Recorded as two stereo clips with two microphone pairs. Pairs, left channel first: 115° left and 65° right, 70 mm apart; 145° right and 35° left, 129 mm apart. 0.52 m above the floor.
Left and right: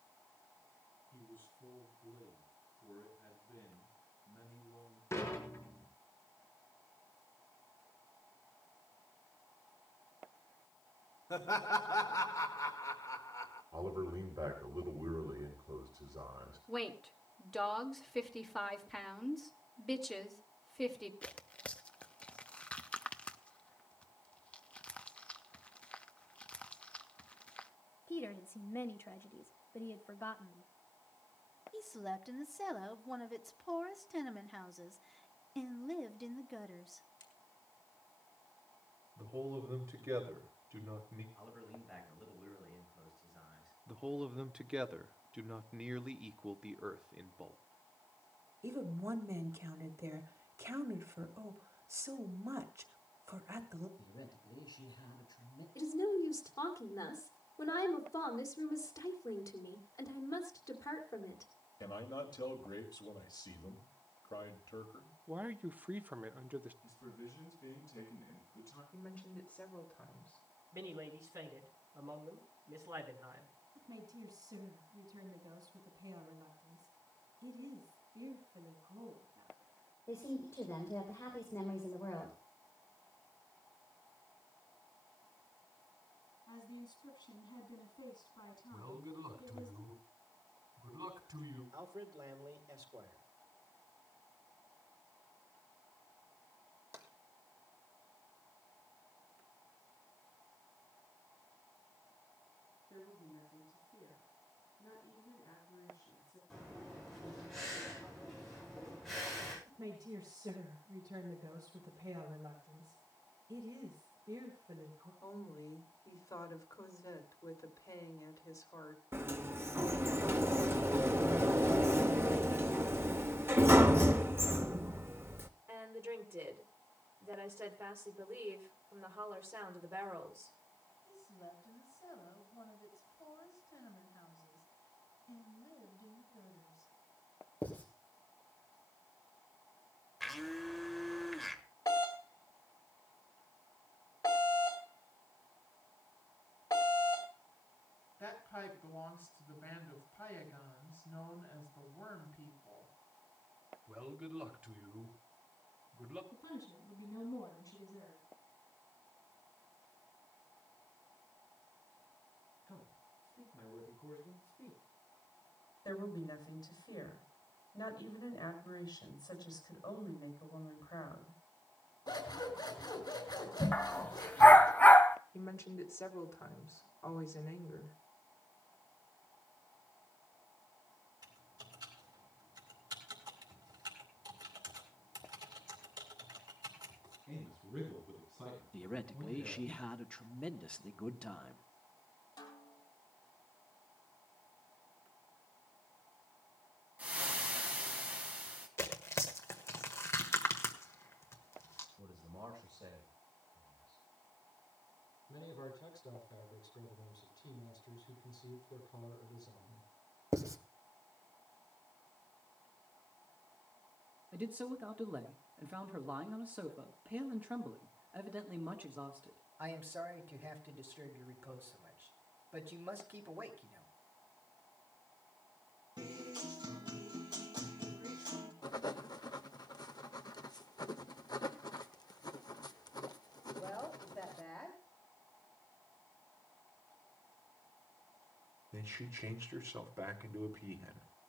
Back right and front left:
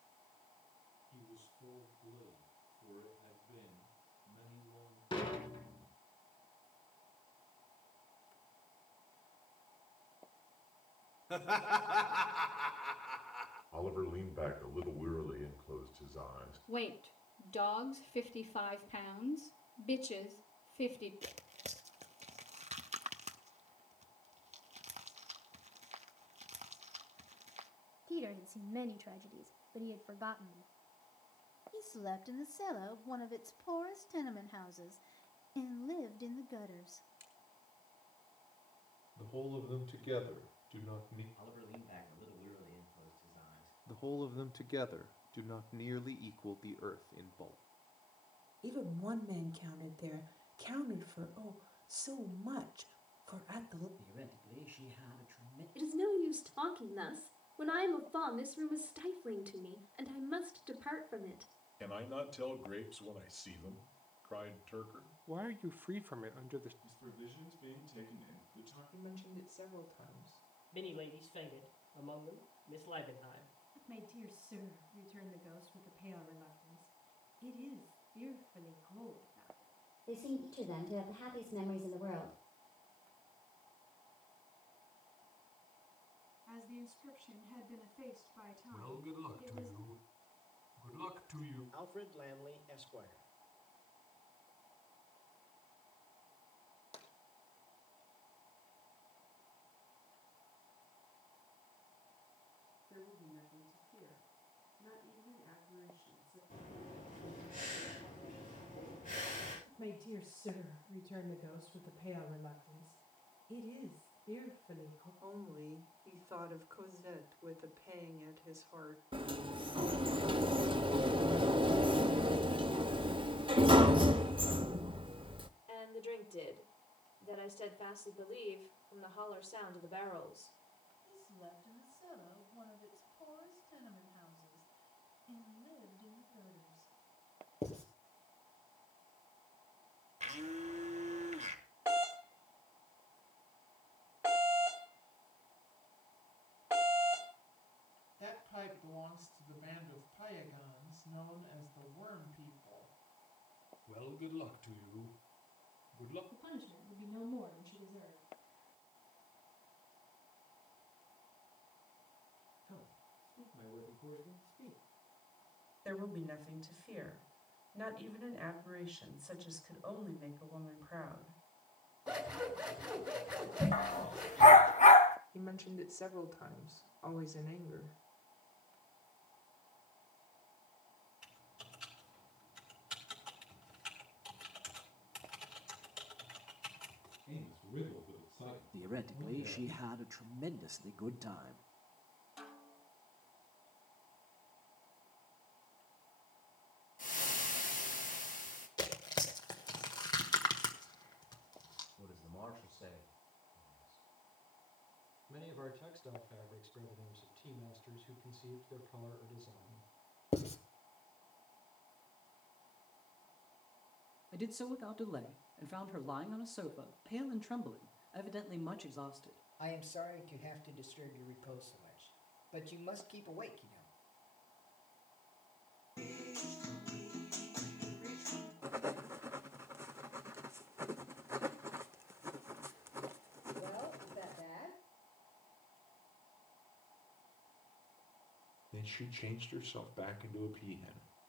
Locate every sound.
1.1 s a man speaking: straight behind, 6 m
5.1 s dishes clattering: 165° left, 3.5 m
11.3 s laughter: 130° left, 1.5 m
13.7 s a man speaking: 65° right, 2.5 m
16.7 s a woman speaking: 155° right, 1.7 m
21.2 s tearing paper: 45° left, 0.7 m
28.1 s a woman speaking: 85° left, 0.9 m
31.7 s a woman speaking: 150° right, 0.7 m
37.2 s a crack: 110° left, 2.5 m
39.2 s a man speaking: 105° right, 2.5 m
41.4 s a man speaking: 150° right, 7.5 m
43.9 s a man speaking: 125° right, 0.7 m
48.6 s a woman speaking: 20° right, 1.8 m
54.0 s a man speaking: 115° left, 5.5 m
55.8 s a woman speaking: 115° left, 2.0 m
61.8 s a man speaking: 125° left, 2 m
65.3 s a man speaking: 30° right, 0.7 m
66.8 s a man speaking: 170° left, 10 m
68.9 s a woman speaking: 175° right, 2 m
70.7 s a man speaking: 110° right, 4 m
73.8 s a woman speaking: 45° right, 4 m
80.1 s a woman speaking: 155° left, 2.5 m
86.5 s a woman speaking: 125° left, 7.5 m
88.7 s a man speaking: 45° right, 4 m
91.7 s a man speaking: 60° right, 2 m
96.9 s tapping: 110° right, 1.5 m
102.9 s a woman speaking: 155° left, 8 m
106.5 s breathing: 155° right, 9.5 m
109.7 s a woman speaking: 90° right, 3 m
115.2 s a woman speaking: 100° left, 2.0 m
119.1 s a sliding door: 10° right, 0.8 m
125.7 s a woman speaking: 110° right, 2.5 m
131.1 s a woman speaking: 155° left, 5 m
137.6 s writing: 175° right, 3 m
140.2 s a blender: 25° left, 1.1 m
141.8 s a doorbell: 110° left, 2.5 m
148.2 s a woman speaking: straight behind, 6 m
153.9 s a man speaking: 135° right, 3 m
156.3 s a woman speaking: 160° left, 9 m
162.7 s a man speaking: straight behind, 9.5 m
165.8 s a woman speaking: 120° left, 4 m
172.1 s scissors: 120° left, 4 m
173.7 s a dog barking: 175° right, 0.8 m
175.3 s a woman speaking: 155° left, 2.0 m
181.2 s typing on a keyboard: 50° right, 3 m
187.3 s a man speaking: 150° right, 8.5 m
188.7 s a man speaking: 60° left, 0.8 m
192.4 s a snare drum: 125° left, 3 m
197.0 s frying: 130° right, 1.8 m
198.8 s tearing paper: 160° left, 1.4 m
202.0 s a man speaking: 85° right, 3 m
205.3 s a man speaking: 135° left, 7 m
210.3 s writing: 105° right, 1.0 m
214.3 s a man speaking: 55° right, 1.2 m
219.6 s a man speaking: 120° right, 3 m
226.0 s a guitar: 75° right, 3 m
228.6 s writing: 110° left, 0.7 m
233.6 s a woman speaking: 165° right, 2.5 m
238.7 s a man speaking: 105° right, 2 m